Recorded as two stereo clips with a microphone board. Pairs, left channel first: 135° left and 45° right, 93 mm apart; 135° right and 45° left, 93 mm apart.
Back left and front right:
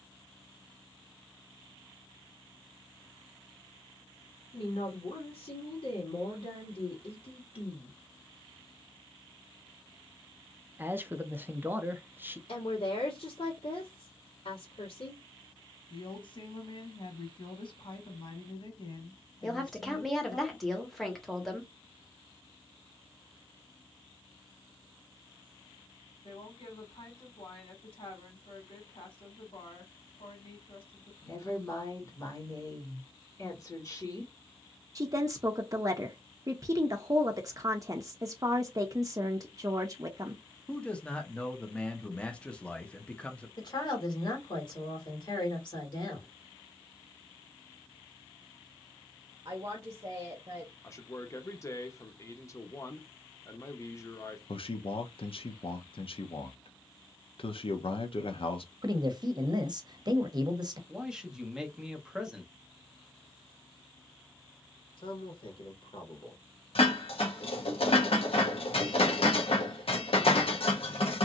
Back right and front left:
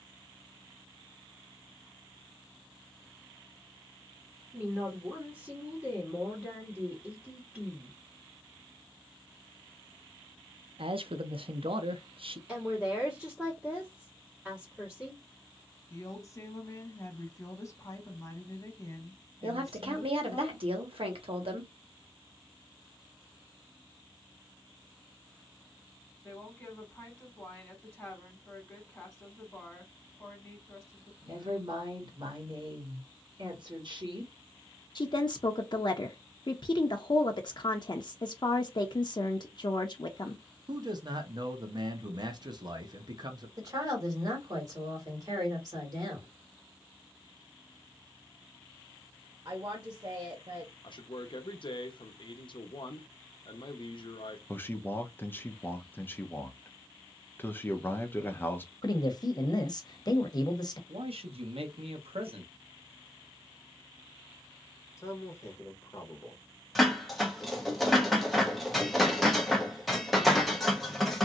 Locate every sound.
4.5 s a woman speaking: 120° left, 1.7 m
10.8 s a man speaking: 25° left, 0.5 m
12.5 s a woman speaking: 130° left, 1.6 m
15.9 s a woman speaking: 165° left, 1.3 m
19.4 s a woman speaking: 45° left, 1.2 m
26.2 s a woman speaking: 145° left, 1.8 m
31.2 s a woman speaking: 80° left, 2 m
35.0 s a woman speaking: 100° right, 0.5 m
40.7 s a man speaking: 60° left, 0.8 m
43.6 s a woman speaking: 95° left, 2.0 m
49.5 s a woman speaking: straight ahead, 1.0 m
50.8 s a man speaking: 165° right, 0.7 m
54.5 s a man speaking: 155° left, 0.7 m
58.8 s a man speaking: 90° right, 0.7 m
60.9 s a man speaking: 40° left, 0.9 m
65.0 s a man speaking: 165° left, 1.0 m
66.8 s dishes clattering: 135° left, 0.8 m